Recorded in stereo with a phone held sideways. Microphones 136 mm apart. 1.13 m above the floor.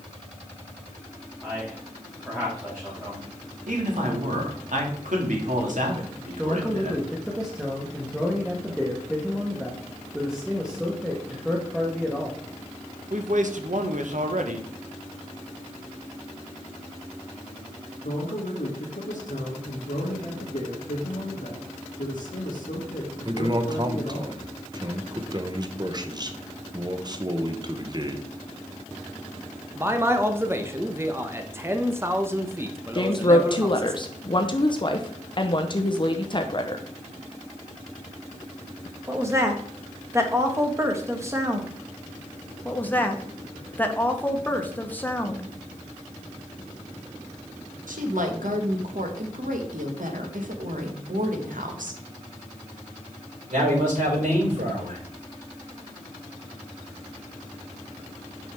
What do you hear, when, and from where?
1.4 s a man speaking: 10° right (ahead or behind), 2.5 m
3.7 s a man speaking: 70° right (ahead or behind), 2 m
6.4 s a man speaking: 5° right (ahead or behind), 1.1 m
13.1 s a man speaking: 70° right (ahead or behind), 0.9 m
18.0 s a man speaking: 80° left, 2 m
23.2 s a man speaking: 30° right (ahead or behind), 0.7 m
29.8 s a man speaking: 20° right (ahead or behind), 0.7 m
33.0 s a woman speaking: 35° left (ahead or behind), 0.6 m
39.1 s a woman speaking: 20° right (ahead or behind), 1.2 m
42.6 s a woman speaking: 15° left (ahead or behind), 0.9 m
47.9 s a woman speaking: 75° right (ahead or behind), 1.3 m
53.5 s a man speaking: 80° right, 4.5 m